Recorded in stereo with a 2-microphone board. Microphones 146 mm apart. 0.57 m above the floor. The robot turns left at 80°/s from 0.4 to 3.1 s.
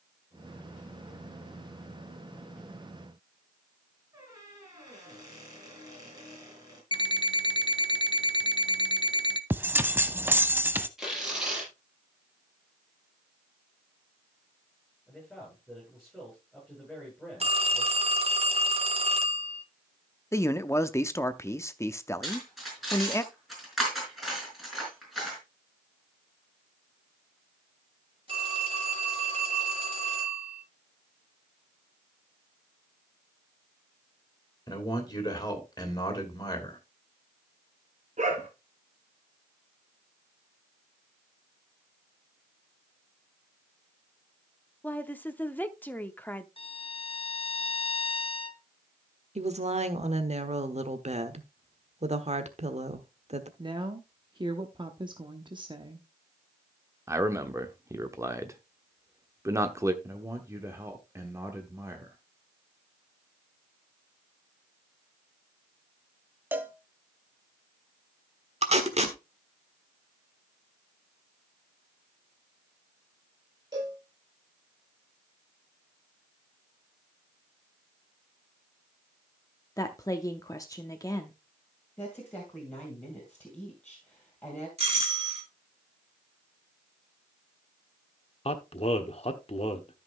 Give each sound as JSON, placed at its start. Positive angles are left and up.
{"t": 4.1, "sound": "a squeak", "side_deg": -25, "distance_m": 4.5}
{"t": 6.9, "sound": "an alarm clock", "side_deg": 35, "distance_m": 0.7}
{"t": 9.5, "sound": "a bell", "side_deg": -15, "distance_m": 0.6}
{"t": 11.0, "sound": "tearing paper", "side_deg": -5, "distance_m": 6.0}
{"t": 15.1, "sound": "a man speaking", "side_deg": 0, "distance_m": 8.5}
{"t": 17.4, "sound": "a phone ringing", "side_deg": -45, "distance_m": 0.6}
{"t": 20.3, "sound": "a man speaking", "side_deg": 20, "distance_m": 0.6}
{"t": 22.2, "sound": "cutlery clinking", "side_deg": 0, "distance_m": 4.5}
{"t": 28.3, "sound": "a phone ringing", "side_deg": -35, "distance_m": 4.5}
{"t": 34.7, "sound": "a man speaking", "side_deg": 25, "distance_m": 2.5}
{"t": 38.2, "sound": "a dog barking", "side_deg": -50, "distance_m": 3.5}
{"t": 44.8, "sound": "a woman speaking", "side_deg": 10, "distance_m": 0.8}
{"t": 46.6, "sound": "a violin", "side_deg": 40, "distance_m": 0.7}
{"t": 49.4, "sound": "a woman speaking", "side_deg": -50, "distance_m": 1.2}
{"t": 53.6, "sound": "a woman speaking", "side_deg": -30, "distance_m": 0.9}
{"t": 57.1, "sound": "a man speaking", "side_deg": -20, "distance_m": 1.1}
{"t": 60.0, "sound": "a man speaking", "side_deg": -20, "distance_m": 1.2}
{"t": 66.5, "sound": "a cowbell", "side_deg": -15, "distance_m": 0.9}
{"t": 68.6, "sound": "tape being pulled", "side_deg": -45, "distance_m": 1.4}
{"t": 73.7, "sound": "a cowbell", "side_deg": -25, "distance_m": 7.5}
{"t": 79.8, "sound": "a woman speaking", "side_deg": 25, "distance_m": 0.7}
{"t": 82.0, "sound": "a woman speaking", "side_deg": 10, "distance_m": 2.5}
{"t": 84.8, "sound": "a doorbell", "side_deg": -45, "distance_m": 3.5}
{"t": 88.5, "sound": "a man speaking", "side_deg": 45, "distance_m": 1.2}